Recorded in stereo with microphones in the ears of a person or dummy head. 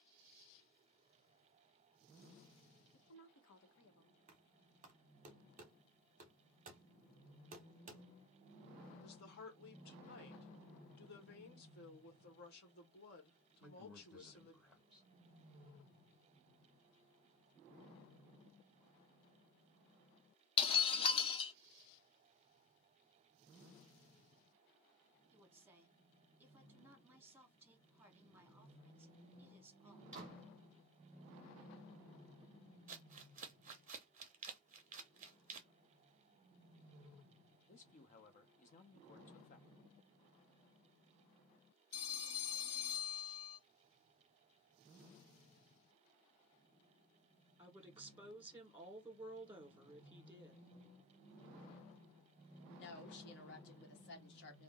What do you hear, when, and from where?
2.9 s a woman speaking: 80° left, 0.8 m
4.3 s knocking: 40° right (ahead or behind), 0.8 m
9.0 s a woman speaking: 55° left (ahead or behind), 1.2 m
13.6 s a man speaking: 5° left (ahead or behind), 1.0 m
20.6 s breaking glass: 30° left (ahead or behind), 0.6 m
25.3 s a woman speaking: 10° right (ahead or behind), 1.1 m
30.1 s a door slam: 35° right (ahead or behind), 0.9 m
32.9 s crumpling: 40° right (ahead or behind), 0.6 m
37.7 s a man speaking: 45° left (ahead or behind), 0.7 m
41.9 s a phone ringing: 50° left (ahead or behind), 1.5 m
47.6 s a woman speaking: 10° right (ahead or behind), 1.3 m
52.7 s a woman speaking: 60° left (ahead or behind), 1.0 m